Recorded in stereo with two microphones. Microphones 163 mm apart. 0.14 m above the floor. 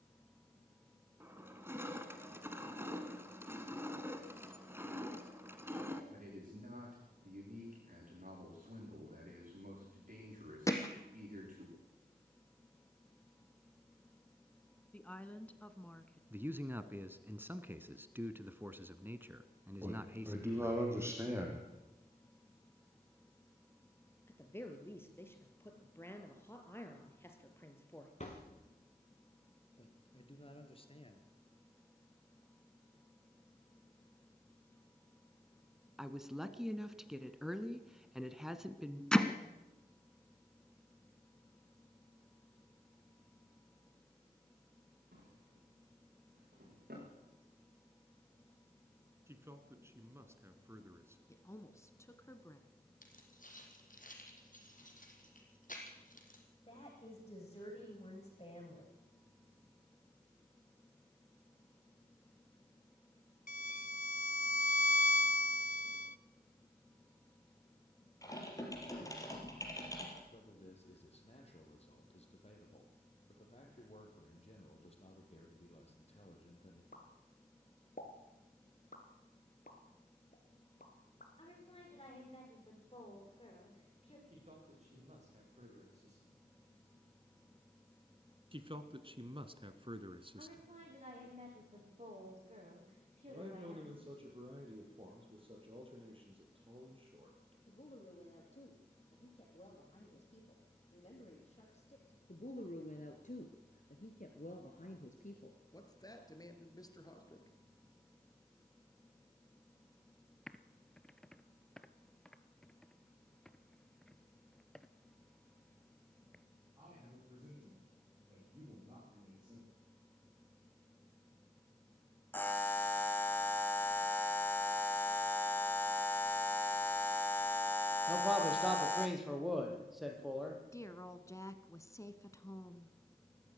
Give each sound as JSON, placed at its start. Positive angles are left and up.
{"t": 1.2, "sound": "crushing", "side_deg": -15, "distance_m": 1.7}
{"t": 6.1, "sound": "a man speaking", "side_deg": -55, "distance_m": 9.5}
{"t": 10.7, "sound": "hammering", "side_deg": 20, "distance_m": 2.0}
{"t": 14.9, "sound": "a woman speaking", "side_deg": 10, "distance_m": 1.1}
{"t": 16.3, "sound": "a man speaking", "side_deg": -15, "distance_m": 1.1}
{"t": 19.8, "sound": "a man speaking", "side_deg": -15, "distance_m": 5.0}
{"t": 24.3, "sound": "a woman speaking", "side_deg": 15, "distance_m": 3.0}
{"t": 28.2, "sound": "a thud", "side_deg": 45, "distance_m": 4.0}
{"t": 29.8, "sound": "a man speaking", "side_deg": 35, "distance_m": 2.5}
{"t": 36.0, "sound": "a woman speaking", "side_deg": -5, "distance_m": 1.2}
{"t": 39.1, "sound": "hammering", "side_deg": 5, "distance_m": 1.3}
{"t": 45.1, "sound": "a drawer", "side_deg": -75, "distance_m": 9.0}
{"t": 49.3, "sound": "a man speaking", "side_deg": -15, "distance_m": 1.9}
{"t": 51.3, "sound": "a woman speaking", "side_deg": 15, "distance_m": 1.2}
{"t": 53.0, "sound": "keys jangling", "side_deg": 55, "distance_m": 3.5}
{"t": 56.7, "sound": "a woman speaking", "side_deg": 35, "distance_m": 7.5}
{"t": 63.5, "sound": "a violin", "side_deg": 55, "distance_m": 0.5}
{"t": 68.2, "sound": "typing on a keyboard", "side_deg": 20, "distance_m": 4.0}
{"t": 70.3, "sound": "a man speaking", "side_deg": 40, "distance_m": 4.5}
{"t": 76.9, "sound": "a pop", "side_deg": 55, "distance_m": 2.0}
{"t": 81.4, "sound": "a woman speaking", "side_deg": 35, "distance_m": 9.0}
{"t": 84.3, "sound": "a man speaking", "side_deg": -45, "distance_m": 8.0}
{"t": 88.5, "sound": "a man speaking", "side_deg": -35, "distance_m": 1.4}
{"t": 90.4, "sound": "a woman speaking", "side_deg": -45, "distance_m": 7.0}
{"t": 93.3, "sound": "a man speaking", "side_deg": -35, "distance_m": 3.5}
{"t": 97.7, "sound": "a woman speaking", "side_deg": 40, "distance_m": 6.0}
{"t": 102.3, "sound": "a woman speaking", "side_deg": 50, "distance_m": 1.9}
{"t": 105.7, "sound": "a man speaking", "side_deg": 25, "distance_m": 3.0}
{"t": 110.5, "sound": "typing on a keyboard", "side_deg": 5, "distance_m": 0.8}
{"t": 116.8, "sound": "a man speaking", "side_deg": -25, "distance_m": 10.0}
{"t": 122.3, "sound": "a buzzer", "side_deg": 10, "distance_m": 1.4}
{"t": 128.1, "sound": "a man speaking", "side_deg": 0, "distance_m": 4.5}
{"t": 130.7, "sound": "a woman speaking", "side_deg": 20, "distance_m": 1.1}